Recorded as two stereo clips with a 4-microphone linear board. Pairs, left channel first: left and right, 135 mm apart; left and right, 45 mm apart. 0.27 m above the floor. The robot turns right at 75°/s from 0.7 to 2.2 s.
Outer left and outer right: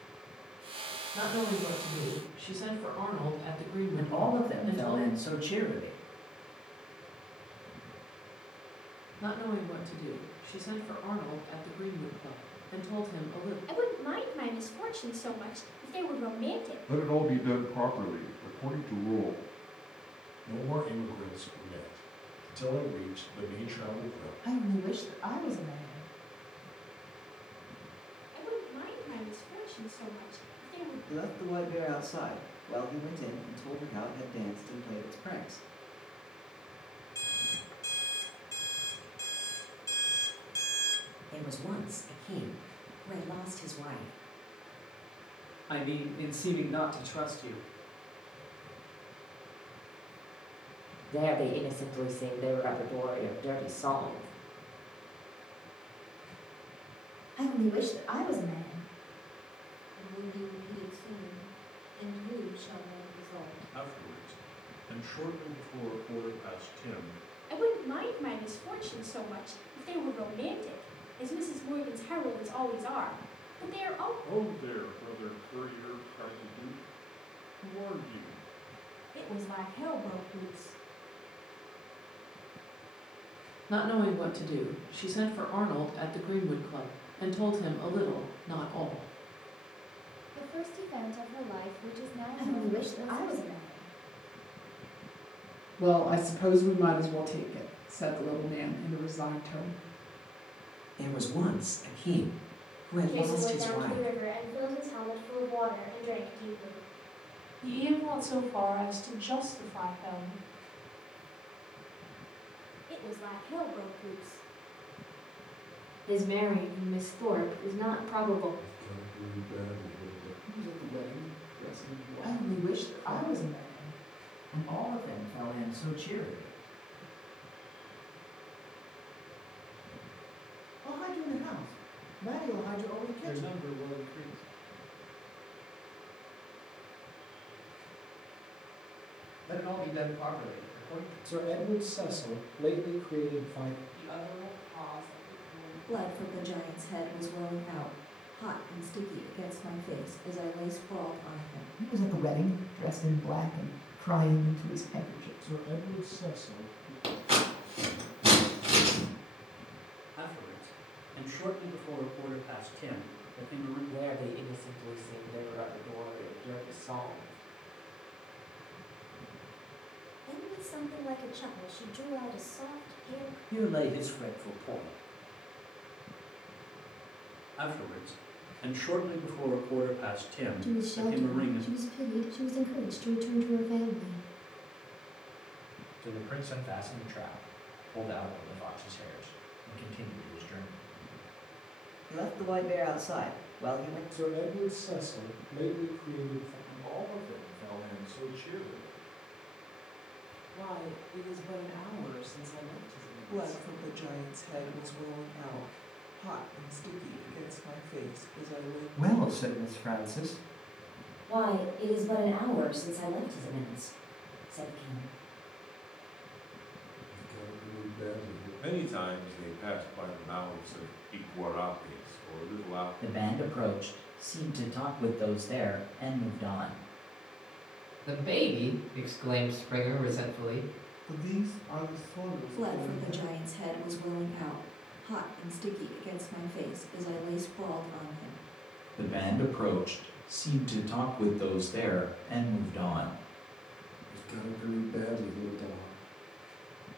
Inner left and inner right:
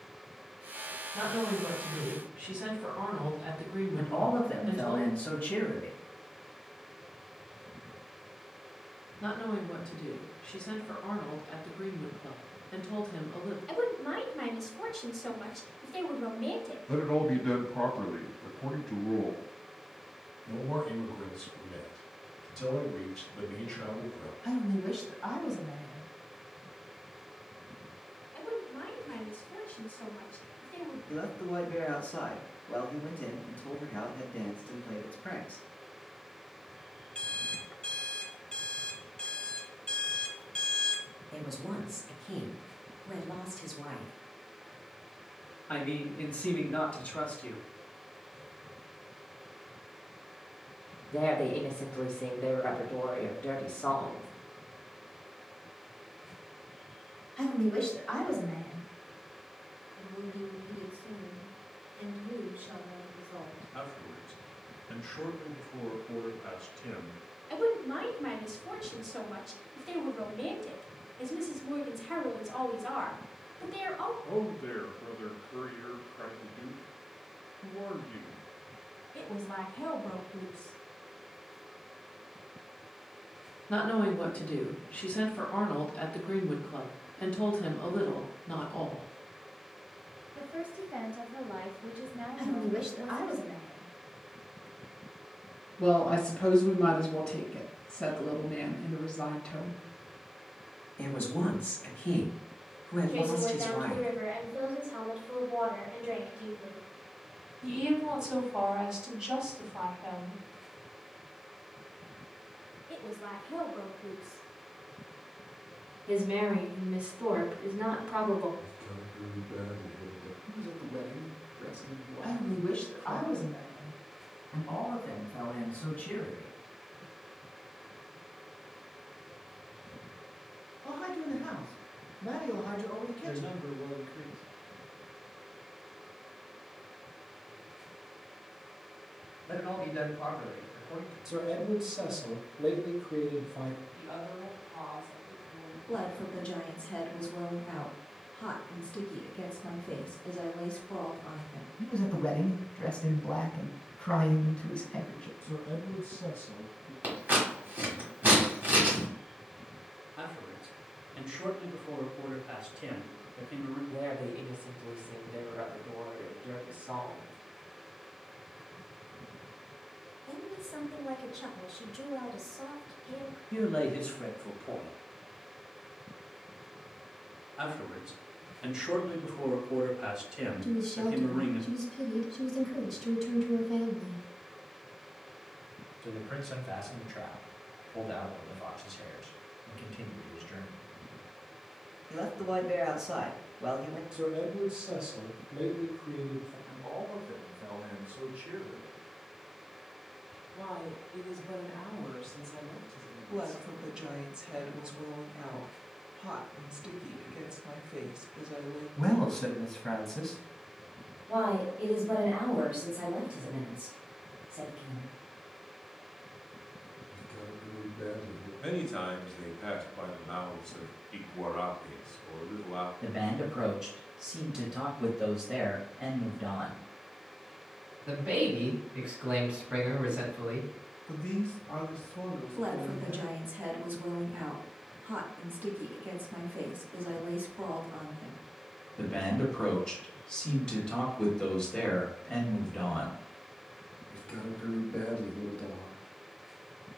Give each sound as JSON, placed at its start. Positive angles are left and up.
{"t": 1.1, "sound": "a woman speaking", "azimuth_deg": -160, "distance_m": 1.8}
{"t": 4.0, "sound": "a man speaking", "side_deg": 35, "distance_m": 1.2}
{"t": 9.2, "sound": "a woman speaking", "side_deg": 25, "distance_m": 1.1}
{"t": 13.7, "sound": "a woman speaking", "side_deg": 5, "distance_m": 1.0}
{"t": 16.9, "sound": "a man speaking", "side_deg": 10, "distance_m": 1.4}
{"t": 20.4, "sound": "a man speaking", "side_deg": 5, "distance_m": 1.7}
{"t": 24.4, "sound": "a woman speaking", "side_deg": -5, "distance_m": 1.4}
{"t": 28.4, "sound": "a woman speaking", "side_deg": 45, "distance_m": 1.4}
{"t": 31.1, "sound": "a man speaking", "side_deg": 40, "distance_m": 1.2}
{"t": 37.1, "sound": "an alarm clock", "side_deg": 25, "distance_m": 0.7}
{"t": 41.3, "sound": "a woman speaking", "side_deg": 5, "distance_m": 1.2}
{"t": 45.7, "sound": "a man speaking", "side_deg": 35, "distance_m": 1.3}
{"t": 51.1, "sound": "a woman speaking", "side_deg": 25, "distance_m": 1.2}
{"t": 57.4, "sound": "a woman speaking", "side_deg": 20, "distance_m": 1.6}
{"t": 60.0, "sound": "a woman speaking", "side_deg": -40, "distance_m": 2.0}
{"t": 63.7, "sound": "a man speaking", "side_deg": 5, "distance_m": 0.9}
{"t": 67.5, "sound": "a woman speaking", "side_deg": -5, "distance_m": 0.9}
{"t": 74.2, "sound": "a man speaking", "side_deg": 35, "distance_m": 1.1}
{"t": 79.1, "sound": "a woman speaking", "side_deg": 25, "distance_m": 1.4}
{"t": 83.7, "sound": "a woman speaking", "side_deg": 35, "distance_m": 1.1}
{"t": 90.3, "sound": "a woman speaking", "side_deg": -30, "distance_m": 1.1}
{"t": 92.4, "sound": "a woman speaking", "side_deg": -15, "distance_m": 1.0}
{"t": 95.8, "sound": "a woman speaking", "side_deg": 20, "distance_m": 0.9}
{"t": 101.0, "sound": "a woman speaking", "side_deg": 45, "distance_m": 1.2}
{"t": 103.1, "sound": "a woman speaking", "side_deg": -35, "distance_m": 1.3}
{"t": 107.6, "sound": "a woman speaking", "side_deg": -15, "distance_m": 1.4}
{"t": 112.9, "sound": "a woman speaking", "side_deg": -5, "distance_m": 1.1}
{"t": 116.1, "sound": "a woman speaking", "side_deg": -30, "distance_m": 1.6}
{"t": 118.6, "sound": "a man speaking", "side_deg": -65, "distance_m": 2.0}
{"t": 120.4, "sound": "a man speaking", "side_deg": -60, "distance_m": 1.9}
{"t": 122.2, "sound": "a woman speaking", "side_deg": 25, "distance_m": 1.6}
{"t": 124.5, "sound": "a man speaking", "side_deg": 45, "distance_m": 1.9}
{"t": 130.8, "sound": "a man speaking", "side_deg": 20, "distance_m": 1.3}
{"t": 133.2, "sound": "a man speaking", "side_deg": -10, "distance_m": 1.3}
{"t": 139.5, "sound": "a man speaking", "side_deg": 35, "distance_m": 1.1}
{"t": 141.2, "sound": "a man speaking", "side_deg": -10, "distance_m": 0.9}
{"t": 143.9, "sound": "a woman speaking", "side_deg": -40, "distance_m": 1.8}
{"t": 145.9, "sound": "a woman speaking", "side_deg": 30, "distance_m": 1.3}
{"t": 151.8, "sound": "a man speaking", "side_deg": 30, "distance_m": 1.7}
{"t": 155.4, "sound": "a man speaking", "side_deg": 50, "distance_m": 1.8}
{"t": 157.0, "sound": "scissors", "side_deg": -50, "distance_m": 1.4}
{"t": 160.2, "sound": "a man speaking", "side_deg": -20, "distance_m": 0.9}
{"t": 163.9, "sound": "a woman speaking", "side_deg": -35, "distance_m": 1.8}
{"t": 170.3, "sound": "a woman speaking", "side_deg": 5, "distance_m": 1.3}
{"t": 173.5, "sound": "a man speaking", "side_deg": 25, "distance_m": 1.0}
{"t": 177.6, "sound": "a man speaking", "side_deg": -15, "distance_m": 1.2}
{"t": 180.6, "sound": "a woman speaking", "side_deg": 0, "distance_m": 1.2}
{"t": 186.0, "sound": "a man speaking", "side_deg": 5, "distance_m": 1.1}
{"t": 192.1, "sound": "a man speaking", "side_deg": -10, "distance_m": 0.9}
{"t": 194.1, "sound": "a man speaking", "side_deg": -20, "distance_m": 1.1}
{"t": 196.7, "sound": "a man speaking", "side_deg": -45, "distance_m": 1.2}
{"t": 200.5, "sound": "a woman speaking", "side_deg": 5, "distance_m": 1.2}
{"t": 203.3, "sound": "a woman speaking", "side_deg": -20, "distance_m": 0.9}
{"t": 209.0, "sound": "a man speaking", "side_deg": 5, "distance_m": 1.2}
{"t": 211.3, "sound": "a woman speaking", "side_deg": -40, "distance_m": 1.9}
{"t": 217.1, "sound": "a man speaking", "side_deg": 20, "distance_m": 1.9}
{"t": 218.6, "sound": "a man speaking", "side_deg": 10, "distance_m": 1.0}
{"t": 223.0, "sound": "a man speaking", "side_deg": -15, "distance_m": 0.9}
{"t": 228.1, "sound": "a man speaking", "side_deg": -35, "distance_m": 2.0}
{"t": 231.1, "sound": "a man speaking", "side_deg": 30, "distance_m": 1.0}
{"t": 232.6, "sound": "a woman speaking", "side_deg": -50, "distance_m": 1.4}
{"t": 239.0, "sound": "a man speaking", "side_deg": 20, "distance_m": 1.4}
{"t": 244.1, "sound": "a man speaking", "side_deg": 35, "distance_m": 1.4}